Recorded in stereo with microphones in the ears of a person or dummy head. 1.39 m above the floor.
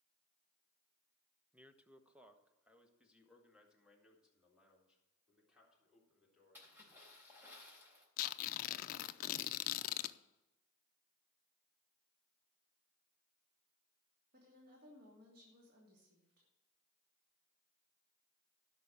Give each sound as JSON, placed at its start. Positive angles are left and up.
{"t": 1.5, "sound": "a man speaking", "side_deg": -5, "distance_m": 0.6}
{"t": 6.5, "sound": "a splash", "side_deg": -10, "distance_m": 3.5}
{"t": 8.2, "sound": "tearing paper", "side_deg": 55, "distance_m": 0.6}
{"t": 14.3, "sound": "a woman speaking", "side_deg": -55, "distance_m": 2.5}